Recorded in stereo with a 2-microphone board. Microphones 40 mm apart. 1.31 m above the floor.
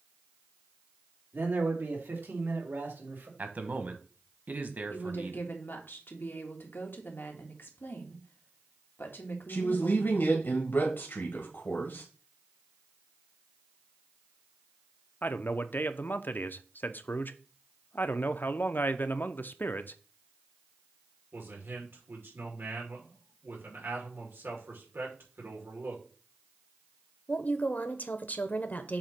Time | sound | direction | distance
1.3 | a man speaking | 75° right (ahead or behind) | 2.5 m
3.4 | a man speaking | 45° right (ahead or behind) | 1.2 m
4.9 | a woman speaking | 65° left (ahead or behind) | 1.7 m
9.5 | a man speaking | 75° left (ahead or behind) | 1.6 m
15.2 | a man speaking | 60° left (ahead or behind) | 0.6 m
21.3 | a man speaking | 80° right | 2.5 m
27.3 | a woman speaking | 50° left (ahead or behind) | 0.8 m